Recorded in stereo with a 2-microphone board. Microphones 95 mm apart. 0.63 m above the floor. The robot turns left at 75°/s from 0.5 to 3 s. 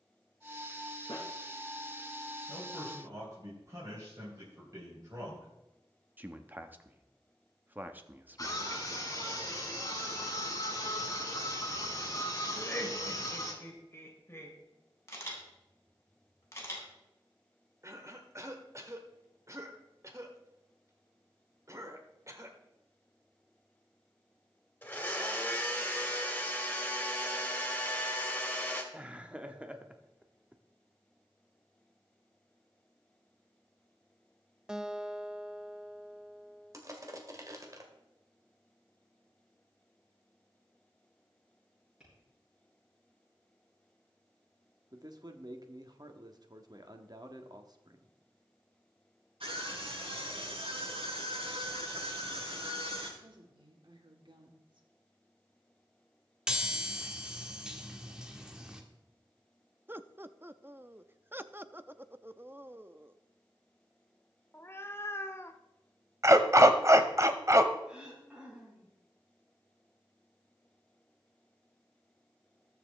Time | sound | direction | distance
1.1 | a squeak | 80° left | 3.5 m
2.5 | a man speaking | 5° right | 4.5 m
6.2 | a man speaking | 20° right (ahead or behind) | 0.9 m
8.4 | a scream | 40° left (ahead or behind) | 5.5 m
12.5 | laughter | 25° left (ahead or behind) | 2.5 m
15.1 | a camera shutter | 30° left (ahead or behind) | 3 m
17.8 | a cough | 30° right (ahead or behind) | 1.8 m
24.8 | a blender | 20° left (ahead or behind) | 2 m
28.9 | laughter | 10° right (ahead or behind) | 0.9 m
34.7 | a guitar | 10° right (ahead or behind) | 0.5 m
36.7 | crushing | 40° right (ahead or behind) | 1.8 m
42.0 | tapping | 10° right (ahead or behind) | 7.5 m
44.9 | a man speaking | 45° right (ahead or behind) | 1.2 m
49.4 | a scream | 80° right | 4.5 m
53.2 | a woman speaking | 55° right (ahead or behind) | 2 m
56.5 | a chime | 10° right (ahead or behind) | 1.4 m
59.9 | laughter | 25° right (ahead or behind) | 0.5 m
64.5 | a cat meowing | 25° left (ahead or behind) | 0.7 m
66.2 | a dog barking | 35° right (ahead or behind) | 0.9 m
67.9 | throat clearing | 10° right (ahead or behind) | 4 m